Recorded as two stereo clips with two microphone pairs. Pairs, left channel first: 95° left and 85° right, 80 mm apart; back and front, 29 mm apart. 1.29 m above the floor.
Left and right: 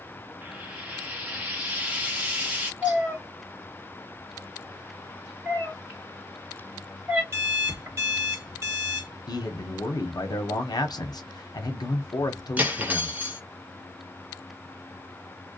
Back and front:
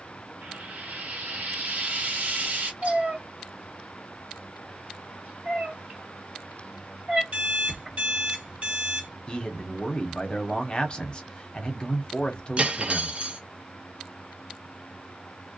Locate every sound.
0.4 s frying: 10° right, 0.9 m
2.8 s a cat meowing: 10° right, 1.6 m
7.3 s an alarm clock: 30° right, 1.2 m
9.3 s a man speaking: 120° left, 0.7 m
12.6 s cutlery clinking: 20° right, 0.6 m